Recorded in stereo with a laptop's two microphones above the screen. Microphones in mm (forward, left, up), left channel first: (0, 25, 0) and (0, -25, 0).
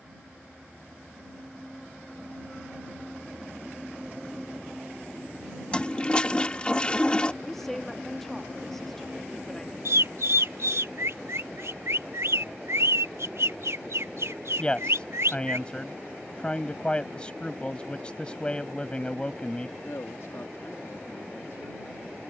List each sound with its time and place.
5.7 s a toilet flushing: 25° left (ahead or behind)
7.4 s a woman speaking: 5° left (ahead or behind)
9.8 s a bird: 60° right (ahead or behind)
14.6 s a man speaking: 20° left (ahead or behind)
19.8 s a man speaking: 75° left (ahead or behind)